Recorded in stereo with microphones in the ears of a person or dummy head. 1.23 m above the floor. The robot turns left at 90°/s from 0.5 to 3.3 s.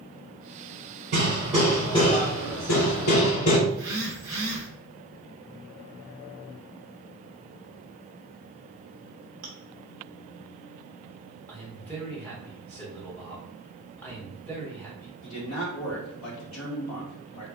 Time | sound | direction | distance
1.1 | hammering | 120° right | 1.9 m
3.7 | a phone buzzing | 15° right (ahead or behind) | 0.9 m
9.4 | chewing | 40° right (ahead or behind) | 0.7 m
11.5 | a man speaking | 10° left (ahead or behind) | 1.1 m
15.2 | a man speaking | 85° left | 1.6 m